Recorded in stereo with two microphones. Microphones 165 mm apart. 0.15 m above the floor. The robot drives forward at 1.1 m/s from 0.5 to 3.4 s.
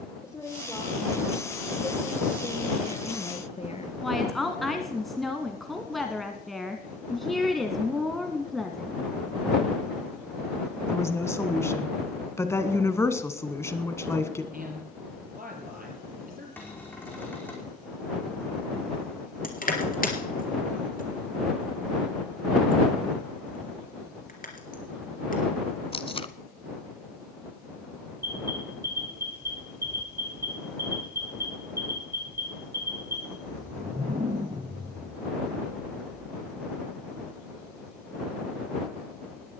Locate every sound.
0.2 s a woman speaking: 20° left (ahead or behind), 4.5 m; by 3.9 s 45° left (ahead or behind), 2 m
4.0 s a woman speaking: centre (ahead or behind), 1.4 m
10.9 s a woman speaking: 15° left (ahead or behind), 1.1 m
14.5 s a man speaking: 65° right (ahead or behind), 4 m
16.6 s a cupboard door: 10° left (ahead or behind), 4 m
19.4 s crushing: 60° left (ahead or behind), 3.5 m
25.9 s tape being pulled: 35° left (ahead or behind), 0.8 m
28.2 s an alarm: 70° right (ahead or behind), 7.5 m
33.4 s a whoosh: 60° right (ahead or behind), 4.5 m